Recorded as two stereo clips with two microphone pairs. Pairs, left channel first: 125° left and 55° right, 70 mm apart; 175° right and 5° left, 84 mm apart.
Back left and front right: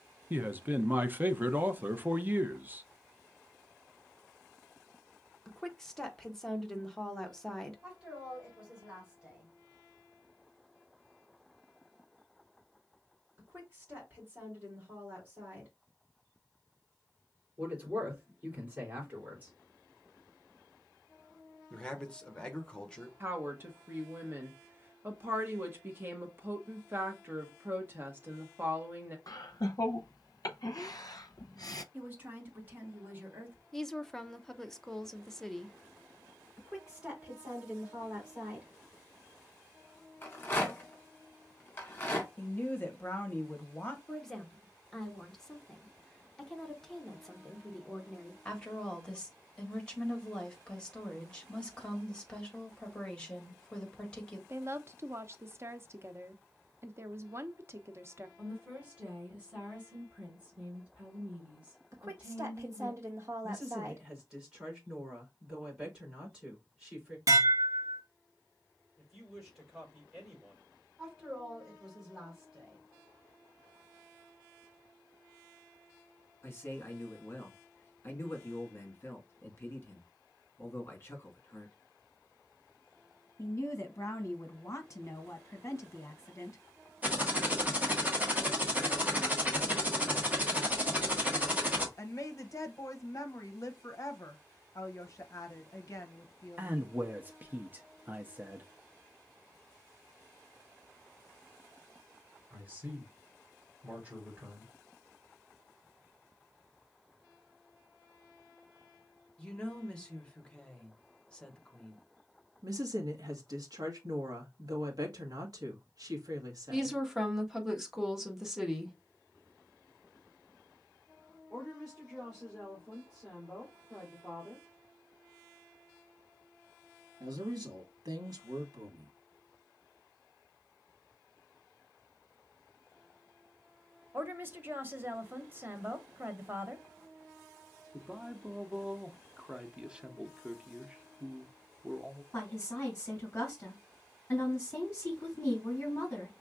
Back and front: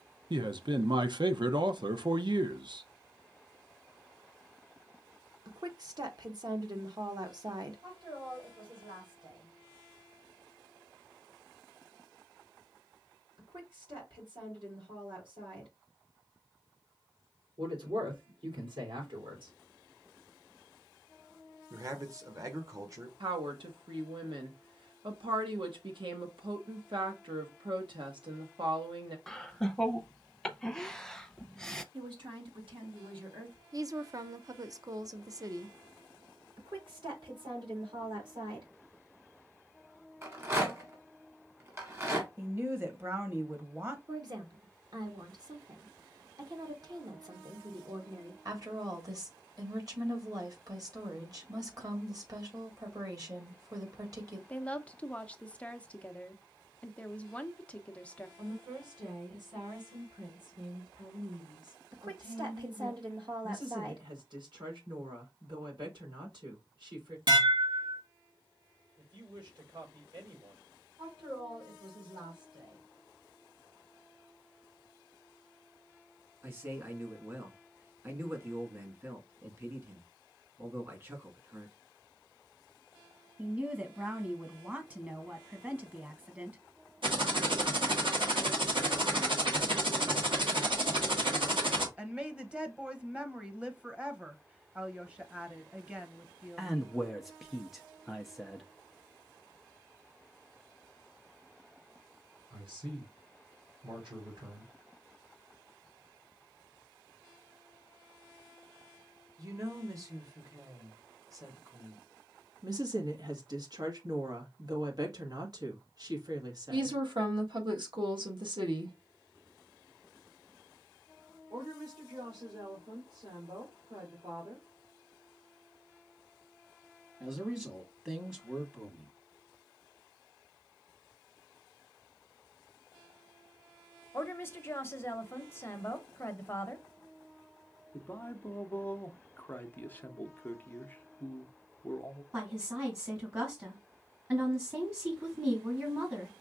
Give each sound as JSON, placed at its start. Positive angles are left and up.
{"t": 0.3, "sound": "a man speaking", "azimuth_deg": 0, "distance_m": 0.7}
{"t": 5.5, "sound": "a woman speaking", "azimuth_deg": 40, "distance_m": 1.0}
{"t": 7.8, "sound": "a woman speaking", "azimuth_deg": 20, "distance_m": 4.5}
{"t": 13.4, "sound": "a woman speaking", "azimuth_deg": 15, "distance_m": 3.5}
{"t": 17.6, "sound": "a man speaking", "azimuth_deg": 15, "distance_m": 3.5}
{"t": 21.7, "sound": "a man speaking", "azimuth_deg": 45, "distance_m": 1.1}
{"t": 23.2, "sound": "a woman speaking", "azimuth_deg": 0, "distance_m": 1.4}
{"t": 29.3, "sound": "laughter", "azimuth_deg": 105, "distance_m": 0.7}
{"t": 31.9, "sound": "a woman speaking", "azimuth_deg": 5, "distance_m": 2.0}
{"t": 33.7, "sound": "a woman speaking", "azimuth_deg": 35, "distance_m": 0.5}
{"t": 36.6, "sound": "a woman speaking", "azimuth_deg": 20, "distance_m": 3.5}
{"t": 40.2, "sound": "a rattle", "azimuth_deg": 60, "distance_m": 1.7}
{"t": 42.4, "sound": "a woman speaking", "azimuth_deg": 65, "distance_m": 1.2}
{"t": 44.1, "sound": "a woman speaking", "azimuth_deg": 40, "distance_m": 1.1}
{"t": 48.5, "sound": "a woman speaking", "azimuth_deg": 45, "distance_m": 1.7}
{"t": 54.5, "sound": "a woman speaking", "azimuth_deg": -100, "distance_m": 0.6}
{"t": 58.4, "sound": "a woman speaking", "azimuth_deg": 15, "distance_m": 4.5}
{"t": 61.9, "sound": "a woman speaking", "azimuth_deg": -15, "distance_m": 1.9}
{"t": 63.4, "sound": "a woman speaking", "azimuth_deg": 25, "distance_m": 3.5}
{"t": 67.3, "sound": "dishes clattering", "azimuth_deg": -15, "distance_m": 1.7}
{"t": 69.0, "sound": "a woman speaking", "azimuth_deg": 30, "distance_m": 4.0}
{"t": 71.0, "sound": "a woman speaking", "azimuth_deg": 30, "distance_m": 4.5}
{"t": 76.4, "sound": "a man speaking", "azimuth_deg": 65, "distance_m": 1.6}
{"t": 83.4, "sound": "a woman speaking", "azimuth_deg": 75, "distance_m": 1.0}
{"t": 87.0, "sound": "typing on a keyboard", "azimuth_deg": 10, "distance_m": 1.6}
{"t": 92.0, "sound": "a woman speaking", "azimuth_deg": 80, "distance_m": 0.8}
{"t": 96.6, "sound": "a man speaking", "azimuth_deg": -80, "distance_m": 0.6}
{"t": 102.5, "sound": "a man speaking", "azimuth_deg": 10, "distance_m": 4.0}
{"t": 109.4, "sound": "a woman speaking", "azimuth_deg": 50, "distance_m": 1.3}
{"t": 112.6, "sound": "a woman speaking", "azimuth_deg": -30, "distance_m": 1.4}
{"t": 116.7, "sound": "a woman speaking", "azimuth_deg": 30, "distance_m": 1.3}
{"t": 121.5, "sound": "a woman speaking", "azimuth_deg": 30, "distance_m": 2.5}
{"t": 127.2, "sound": "a man speaking", "azimuth_deg": -70, "distance_m": 1.5}
{"t": 134.1, "sound": "a woman speaking", "azimuth_deg": -110, "distance_m": 0.9}
{"t": 137.9, "sound": "a man speaking", "azimuth_deg": -120, "distance_m": 0.7}
{"t": 142.3, "sound": "a woman speaking", "azimuth_deg": 60, "distance_m": 1.6}